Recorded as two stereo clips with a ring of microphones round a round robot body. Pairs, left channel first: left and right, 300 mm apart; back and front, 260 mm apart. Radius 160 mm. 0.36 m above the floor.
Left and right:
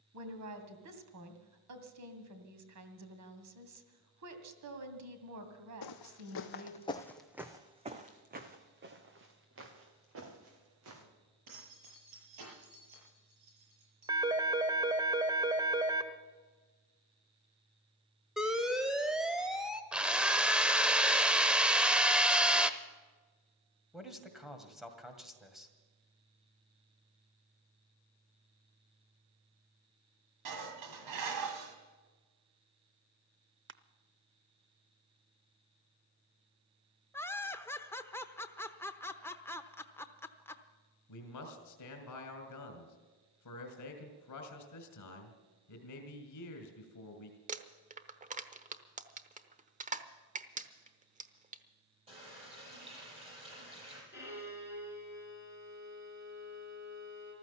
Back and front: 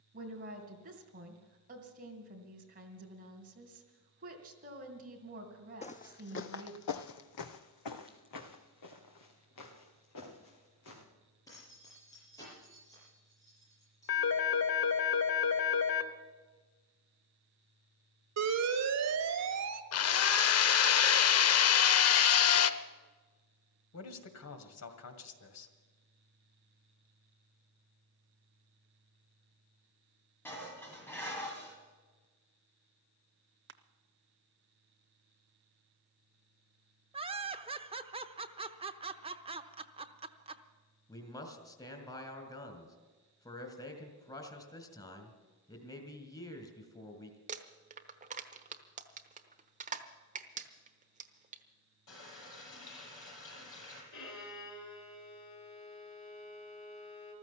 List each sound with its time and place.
0.1 s a woman speaking: 60° right, 2.5 m
5.8 s footsteps: 115° left, 1.1 m; by 11.0 s 135° right, 4 m
11.5 s keys jangling: 100° right, 6.5 m
14.1 s a phone ringing: 165° right, 1.1 m
18.4 s an alarm: straight ahead, 1.1 m
19.9 s a drill: 175° right, 0.7 m
23.9 s a man speaking: straight behind, 2 m
30.4 s dishes clattering: 95° right, 2.5 m
33.7 s crushing: 45° right, 0.6 m
37.1 s laughter: 20° left, 0.9 m
41.1 s a man speaking: 110° left, 2.5 m
47.5 s crumpling: 40° right, 1.0 m
52.1 s a running tap: 160° right, 7.5 m
54.1 s a violin: 170° right, 4.5 m